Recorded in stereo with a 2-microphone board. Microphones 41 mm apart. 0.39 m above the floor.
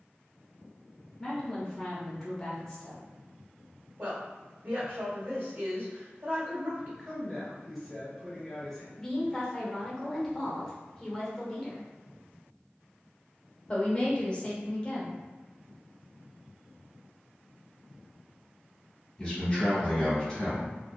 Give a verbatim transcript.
Magdalene frowned and drew back a step. Well, the upshot of this is that I could not get... Calm down, he said, putting out his hand. Being thus ironical and bald, he was the leader. But we may do the same thing again. He's been traveling out of town.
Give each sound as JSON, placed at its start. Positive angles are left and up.
{"t": 1.2, "sound": "a woman speaking", "side_deg": 15, "distance_m": 0.8}
{"t": 4.0, "sound": "a woman speaking", "side_deg": -50, "distance_m": 2.0}
{"t": 7.0, "sound": "a woman speaking", "side_deg": -5, "distance_m": 1.7}
{"t": 9.0, "sound": "a woman speaking", "side_deg": 10, "distance_m": 0.9}
{"t": 13.7, "sound": "a woman speaking", "side_deg": 25, "distance_m": 0.9}
{"t": 19.2, "sound": "a man speaking", "side_deg": 20, "distance_m": 1.3}